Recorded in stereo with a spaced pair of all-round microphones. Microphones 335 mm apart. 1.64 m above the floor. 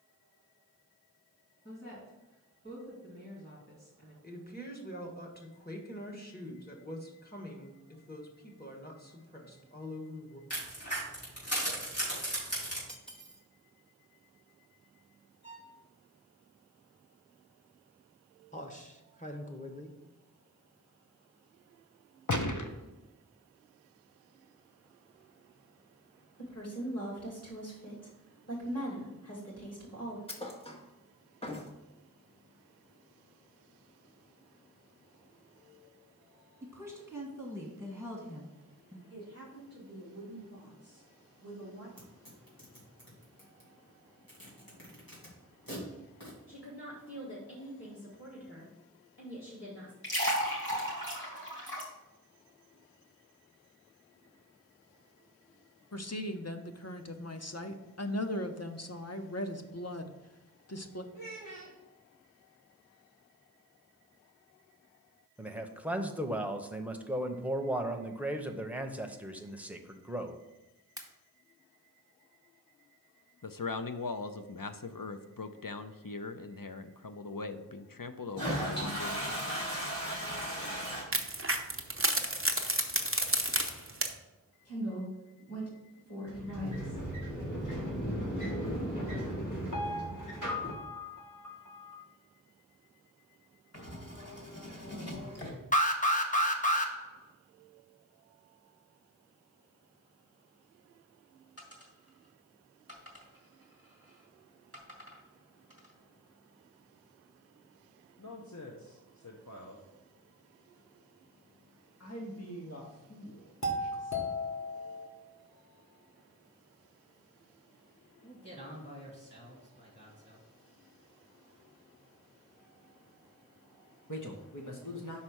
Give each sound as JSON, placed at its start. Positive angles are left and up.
{"t": 1.6, "sound": "a woman speaking", "side_deg": 30, "distance_m": 2.5}
{"t": 4.2, "sound": "a woman speaking", "side_deg": 30, "distance_m": 1.4}
{"t": 10.5, "sound": "a crack", "side_deg": 45, "distance_m": 4.0}
{"t": 12.9, "sound": "cutlery clinking", "side_deg": 0, "distance_m": 1.1}
{"t": 15.4, "sound": "a violin", "side_deg": 55, "distance_m": 1.7}
{"t": 18.5, "sound": "a man speaking", "side_deg": 20, "distance_m": 0.8}
{"t": 22.3, "sound": "a gunshot", "side_deg": 60, "distance_m": 0.6}
{"t": 26.4, "sound": "a woman speaking", "side_deg": 45, "distance_m": 2.5}
{"t": 30.3, "sound": "a thud", "side_deg": 15, "distance_m": 1.0}
{"t": 36.6, "sound": "a woman speaking", "side_deg": 5, "distance_m": 1.3}
{"t": 39.1, "sound": "a woman speaking", "side_deg": 45, "distance_m": 3.0}
{"t": 42.0, "sound": "tearing paper", "side_deg": 85, "distance_m": 2.5}
{"t": 46.5, "sound": "a woman speaking", "side_deg": 40, "distance_m": 1.6}
{"t": 50.0, "sound": "a splash", "side_deg": 35, "distance_m": 2.5}
{"t": 55.9, "sound": "a woman speaking", "side_deg": 50, "distance_m": 0.6}
{"t": 61.1, "sound": "a child speaking", "side_deg": 55, "distance_m": 1.2}
{"t": 65.4, "sound": "a man speaking", "side_deg": -5, "distance_m": 0.7}
{"t": 71.0, "sound": "a pop", "side_deg": -10, "distance_m": 1.0}
{"t": 73.4, "sound": "a man speaking", "side_deg": 75, "distance_m": 0.5}
{"t": 78.4, "sound": "a toilet flushing", "side_deg": 50, "distance_m": 3.5}
{"t": 81.1, "sound": "a crack", "side_deg": -40, "distance_m": 0.7}
{"t": 84.7, "sound": "a woman speaking", "side_deg": 45, "distance_m": 2.0}
{"t": 86.3, "sound": "a sliding door", "side_deg": 65, "distance_m": 2.0}
{"t": 89.7, "sound": "a piano", "side_deg": 65, "distance_m": 0.8}
{"t": 93.7, "sound": "writing", "side_deg": 50, "distance_m": 1.8}
{"t": 95.7, "sound": "an alarm", "side_deg": 25, "distance_m": 0.7}
{"t": 101.6, "sound": "a dropped coin", "side_deg": 45, "distance_m": 1.8}
{"t": 108.2, "sound": "a man speaking", "side_deg": 60, "distance_m": 0.8}
{"t": 112.0, "sound": "a man speaking", "side_deg": 45, "distance_m": 0.9}
{"t": 113.6, "sound": "a doorbell", "side_deg": 55, "distance_m": 1.6}
{"t": 118.2, "sound": "a man speaking", "side_deg": 35, "distance_m": 2.0}
{"t": 124.1, "sound": "a man speaking", "side_deg": 65, "distance_m": 0.8}